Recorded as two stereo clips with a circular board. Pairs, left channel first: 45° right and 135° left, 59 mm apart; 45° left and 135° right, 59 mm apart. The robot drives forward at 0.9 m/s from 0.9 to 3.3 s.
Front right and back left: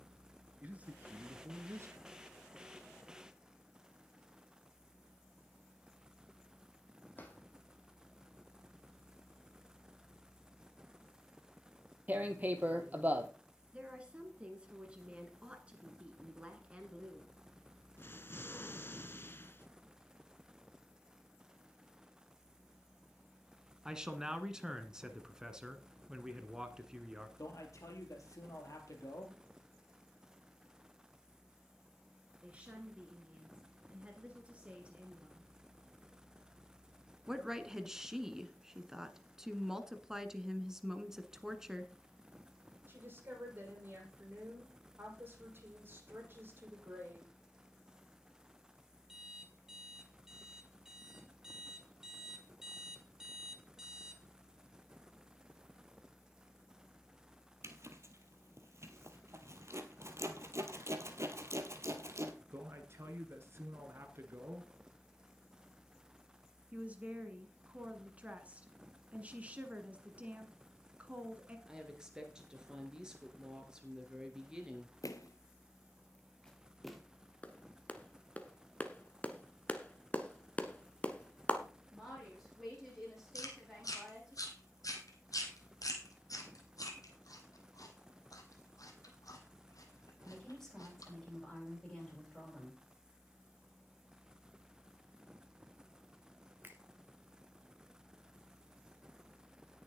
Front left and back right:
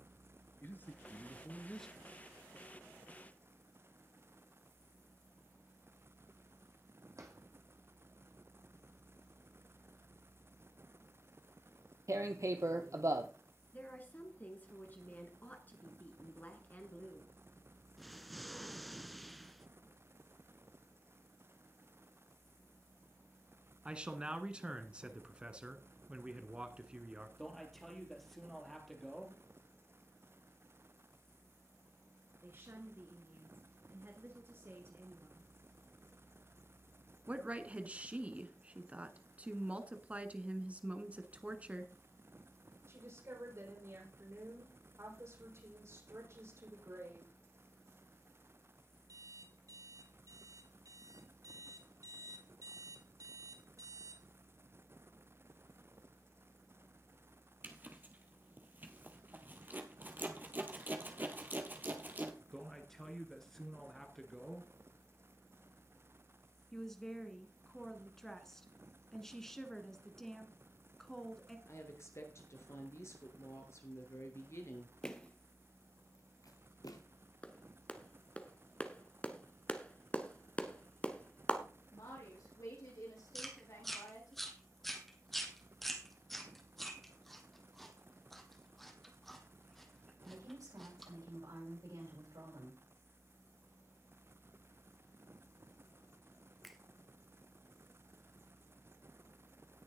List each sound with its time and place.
0.6 s a man speaking: 85° left, 1.5 m; by 2.1 s 135° left, 1.8 m
7.2 s a drawer: 105° right, 1.9 m
12.1 s tearing paper: 165° right, 1.2 m
13.7 s a woman speaking: 80° left, 1.6 m
18.0 s an explosion: 45° right, 0.6 m
23.9 s a man speaking: 170° right, 1.2 m
27.4 s a man speaking: 40° right, 3 m
32.4 s a woman speaking: 165° right, 1.5 m
37.3 s a woman speaking: 155° right, 1.1 m
42.9 s a woman speaking: 170° right, 6.5 m
49.1 s an alarm clock: 145° right, 1.4 m
57.6 s a zipper: 170° left, 1.4 m
62.5 s a man speaking: 130° left, 1.4 m
66.7 s a woman speaking: 120° left, 1.4 m
71.7 s a woman speaking: 60° left, 2.5 m
75.0 s footsteps: 30° right, 1.0 m; by 77.0 s 45° left, 1.6 m
77.4 s a clap: 5° right, 1.1 m
81.9 s a woman speaking: 50° left, 7.5 m
83.3 s chewing: 40° right, 2 m
90.2 s a woman speaking: 130° right, 9 m
96.6 s a finger snap: 135° left, 1.3 m